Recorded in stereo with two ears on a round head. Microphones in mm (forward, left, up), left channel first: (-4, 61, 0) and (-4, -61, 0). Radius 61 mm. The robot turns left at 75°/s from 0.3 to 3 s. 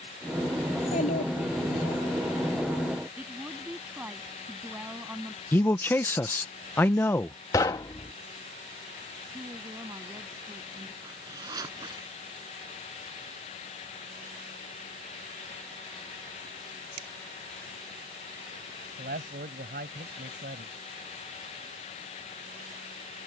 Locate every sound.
0.7 s a child speaking: 145° left; by 2.0 s 50° left
3.2 s a woman speaking: 10° right (ahead or behind)
5.5 s a man speaking: 15° left (ahead or behind)
7.5 s knocking: 25° left (ahead or behind)
9.3 s a woman speaking: 20° right (ahead or behind)
11.0 s a zipper: 25° right (ahead or behind)
17.0 s a finger snap: 60° right (ahead or behind)
19.0 s a man speaking: 80° right